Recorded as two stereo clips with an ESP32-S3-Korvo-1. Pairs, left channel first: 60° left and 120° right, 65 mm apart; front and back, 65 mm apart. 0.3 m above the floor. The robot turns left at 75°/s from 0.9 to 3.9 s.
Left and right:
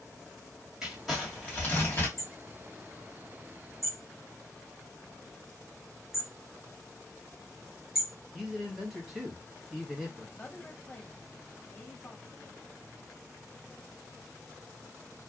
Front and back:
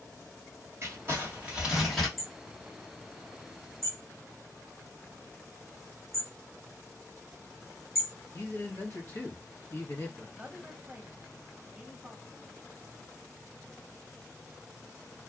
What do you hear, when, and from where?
0.8 s crumpling: 170° left, 1.8 m; by 2.1 s 80° left, 1.8 m
2.2 s hammering: 90° left, 2 m; by 8.1 s 40° right, 2 m
8.3 s a man speaking: 30° right, 2 m
10.3 s a woman speaking: 115° left, 1.1 m